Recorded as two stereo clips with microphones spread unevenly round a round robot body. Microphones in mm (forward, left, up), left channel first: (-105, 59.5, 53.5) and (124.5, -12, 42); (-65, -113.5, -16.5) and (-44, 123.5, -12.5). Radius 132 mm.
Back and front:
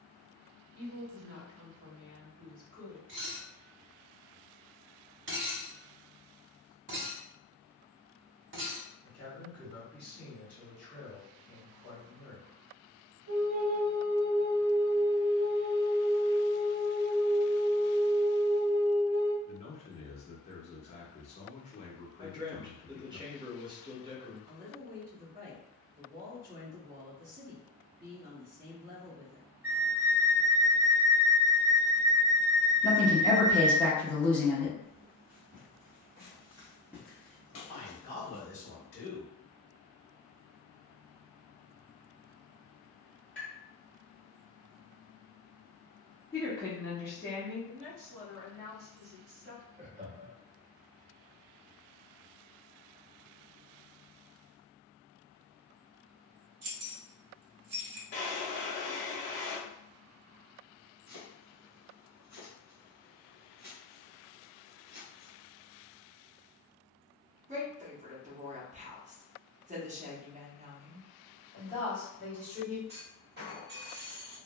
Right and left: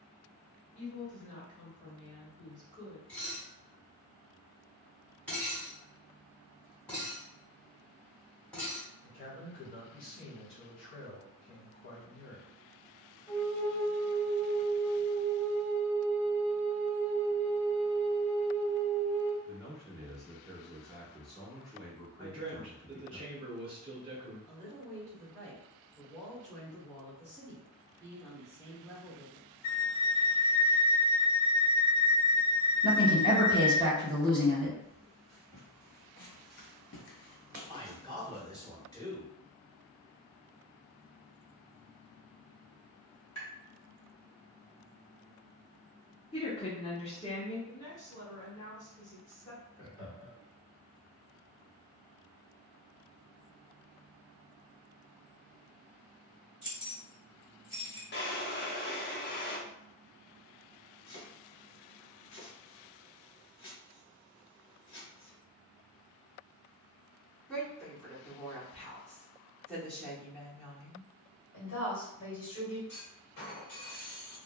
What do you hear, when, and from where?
0.8 s a woman speaking: 45° right, 1.5 m
3.1 s dishes clattering: 10° right, 0.8 m
9.0 s a man speaking: 115° right, 1.8 m
13.3 s a flute: 10° right, 0.7 m
19.4 s a man speaking: 175° left, 0.8 m
22.2 s a man speaking: 30° left, 1.0 m
24.5 s a woman speaking: 20° right, 1.5 m
29.6 s a flute: 100° right, 0.7 m
32.8 s a woman speaking: 115° right, 1.0 m
34.8 s footsteps: 70° right, 1.8 m; by 38.5 s 165° left, 0.8 m
37.5 s a man speaking: 160° right, 1.3 m
43.4 s tapping: 110° right, 1.2 m
46.3 s a woman speaking: 130° right, 0.9 m
47.7 s a woman speaking: 20° right, 1.2 m
49.8 s laughter: 35° right, 0.7 m
56.6 s keys jangling: 25° right, 0.8 m
58.1 s a drawer: 140° right, 0.8 m
61.1 s chopping: 100° right, 1.4 m
67.5 s a woman speaking: 10° right, 0.9 m
71.5 s a woman speaking: 60° right, 2.0 m
72.9 s a clunk: 65° right, 1.7 m